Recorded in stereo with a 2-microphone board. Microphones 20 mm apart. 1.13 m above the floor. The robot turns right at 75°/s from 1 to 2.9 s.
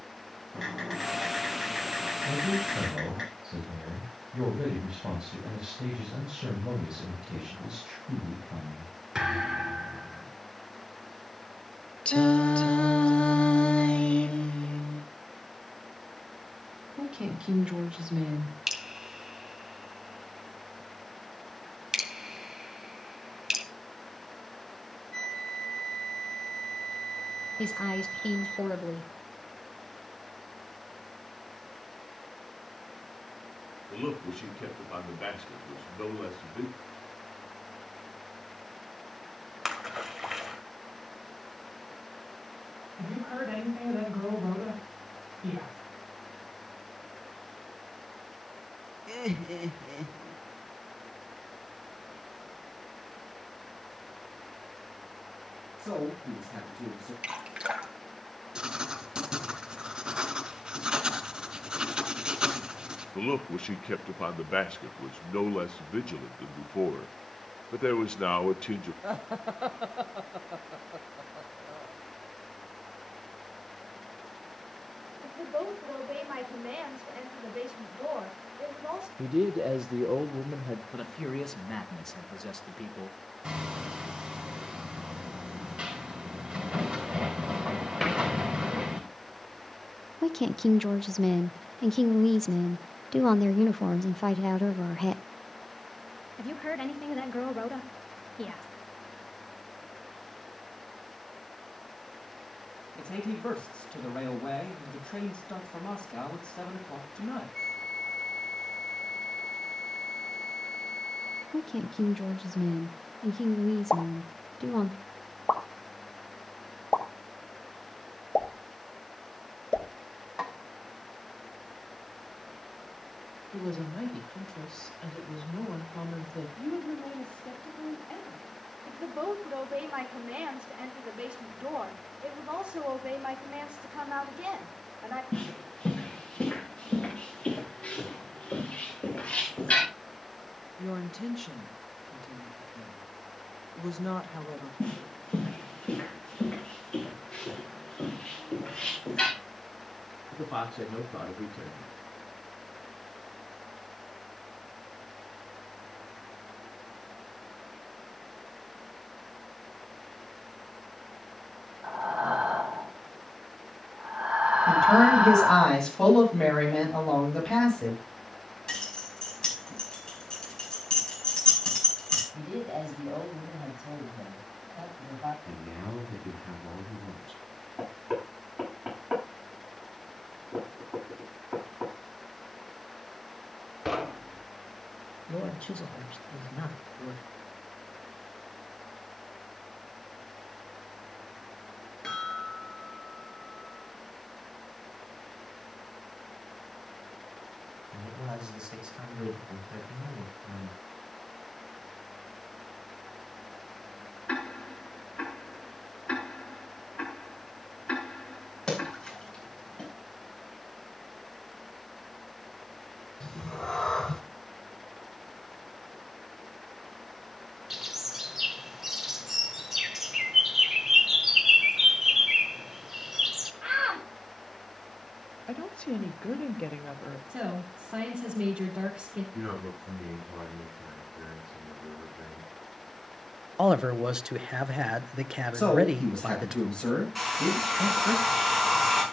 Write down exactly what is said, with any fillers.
Every criminal, said Mary, you're ready response to Anastasia's unceremonious invitation is truly kind. Time. Why can't King George's man? His eyes pained horribly. The look which he kept upon the basket was no less vivid. Have you heard anything of that girl, Rhoda? He asked. So, he was happy to observe. The look which he kept upon the basket was no less vigilant than before, but there was now a tinge of... If the ghost would obey my commands to enter the basement door, it would also... He did as the old woman had... But a furious madness had possessed the people. Why can't King George's men and King Louis's men do on their uniforms and fight it out over our head? Have you heard anything of that girl, Rhoda? He asked. It's eighty versts to the railway, and the train starts for Moscow at seven o'clock tonight. Why can't King George's men and King Louis's men do on... She was a mighty huntress, and it was no uncommon thing. You would remain as skeptical as ever. If the boat would obey my commands to enter the basement door, it would also obey my commands to come out again. And I... Your intention, continued the king, was not, however... But the fox had no thought of returning. He turned his eyes full of merriment along the passage. He did as the old woman had told him. And now that you have all you want. Lord Chislehurst is not good. The six hundred and thirty-ninth time. I don't see any good in getting up early. So, science has made your dark skin... Do not look for me until I make my appearance on the riverbank. Oliver was to have had the cabin so ready he was by the to observe.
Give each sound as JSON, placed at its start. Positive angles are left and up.
{"t": 0.5, "sound": "typing on a keyboard", "azimuth_deg": -170, "distance_m": 9.0}
{"t": 2.2, "sound": "a man speaking", "azimuth_deg": -85, "distance_m": 6.0}
{"t": 9.2, "sound": "a thud", "side_deg": -30, "distance_m": 5.0}
{"t": 12.1, "sound": "singing", "side_deg": 65, "distance_m": 0.6}
{"t": 17.0, "sound": "a woman speaking", "side_deg": -50, "distance_m": 3.0}
{"t": 18.7, "sound": "dripping", "side_deg": -20, "distance_m": 1.8}
{"t": 25.1, "sound": "a flute", "side_deg": 35, "distance_m": 1.4}
{"t": 27.6, "sound": "a woman speaking", "side_deg": 85, "distance_m": 1.0}
{"t": 33.9, "sound": "a man speaking", "side_deg": 25, "distance_m": 4.5}
{"t": 39.6, "sound": "a splash", "side_deg": -10, "distance_m": 2.0}
{"t": 43.0, "sound": "a woman speaking", "side_deg": -45, "distance_m": 5.0}
{"t": 49.1, "sound": "laughter", "side_deg": -20, "distance_m": 0.8}
{"t": 55.8, "sound": "a man speaking", "side_deg": -30, "distance_m": 8.0}
{"t": 57.2, "sound": "dripping", "side_deg": -70, "distance_m": 2.5}
{"t": 58.5, "sound": "writing", "side_deg": -45, "distance_m": 3.0}
{"t": 63.1, "sound": "a man speaking", "side_deg": 45, "distance_m": 0.8}
{"t": 69.0, "sound": "laughter", "side_deg": -50, "distance_m": 0.8}
{"t": 75.2, "sound": "a woman speaking", "side_deg": -55, "distance_m": 3.5}
{"t": 79.2, "sound": "a man speaking", "side_deg": -35, "distance_m": 0.8}
{"t": 80.9, "sound": "a man speaking", "side_deg": 20, "distance_m": 1.1}
{"t": 83.4, "sound": "hammering", "side_deg": -50, "distance_m": 4.5}
{"t": 88.0, "sound": "a cupboard door", "side_deg": 0, "distance_m": 5.0}
{"t": 90.2, "sound": "a woman speaking", "side_deg": 10, "distance_m": 0.5}
{"t": 96.4, "sound": "a woman speaking", "side_deg": 30, "distance_m": 1.1}
{"t": 103.0, "sound": "a man speaking", "side_deg": 55, "distance_m": 6.5}
{"t": 107.5, "sound": "a flute", "side_deg": 25, "distance_m": 5.0}
{"t": 111.5, "sound": "a woman speaking", "side_deg": 10, "distance_m": 0.6}
{"t": 113.9, "sound": "a pop", "side_deg": 70, "distance_m": 1.9}
{"t": 120.4, "sound": "a snare drum", "side_deg": -25, "distance_m": 2.0}
{"t": 123.5, "sound": "a woman speaking", "side_deg": 25, "distance_m": 3.5}
{"t": 126.6, "sound": "a woman speaking", "side_deg": 80, "distance_m": 3.0}
{"t": 128.9, "sound": "a woman speaking", "side_deg": -85, "distance_m": 3.0}
{"t": 135.3, "sound": "footsteps", "side_deg": 40, "distance_m": 5.5}
{"t": 140.8, "sound": "a woman speaking", "side_deg": 10, "distance_m": 1.6}
{"t": 144.8, "sound": "footsteps", "side_deg": 65, "distance_m": 5.0}
{"t": 150.3, "sound": "a man speaking", "side_deg": 20, "distance_m": 9.5}
{"t": 161.8, "sound": "breathing", "side_deg": -75, "distance_m": 1.1}
{"t": 164.7, "sound": "a woman speaking", "side_deg": 20, "distance_m": 7.5}
{"t": 168.7, "sound": "keys jangling", "side_deg": 35, "distance_m": 6.0}
{"t": 172.3, "sound": "a man speaking", "side_deg": -40, "distance_m": 8.0}
{"t": 175.4, "sound": "a man speaking", "side_deg": 20, "distance_m": 8.0}
{"t": 177.8, "sound": "knocking", "side_deg": -30, "distance_m": 9.5}
{"t": 183.8, "sound": "knocking", "side_deg": -10, "distance_m": 0.5}
{"t": 185.3, "sound": "a man speaking", "side_deg": 85, "distance_m": 1.6}
{"t": 192.0, "sound": "a chime", "side_deg": 30, "distance_m": 5.5}
{"t": 197.9, "sound": "a man speaking", "side_deg": -45, "distance_m": 4.5}
{"t": 204.3, "sound": "ticking", "side_deg": 85, "distance_m": 6.0}
{"t": 208.7, "sound": "a splash", "side_deg": 35, "distance_m": 8.0}
{"t": 213.2, "sound": "a cat meowing", "side_deg": 30, "distance_m": 1.6}
{"t": 217.7, "sound": "a bird", "side_deg": -20, "distance_m": 1.5}
{"t": 223.6, "sound": "a shout", "side_deg": -60, "distance_m": 1.9}
{"t": 225.5, "sound": "a woman speaking", "side_deg": 60, "distance_m": 1.2}
{"t": 227.3, "sound": "a woman speaking", "side_deg": -60, "distance_m": 3.0}
{"t": 229.3, "sound": "a man speaking", "side_deg": -10, "distance_m": 8.5}
{"t": 233.6, "sound": "a man speaking", "side_deg": -35, "distance_m": 0.7}
{"t": 235.5, "sound": "a man speaking", "side_deg": 40, "distance_m": 7.5}
{"t": 237.2, "sound": "a hair dryer", "side_deg": 0, "distance_m": 6.0}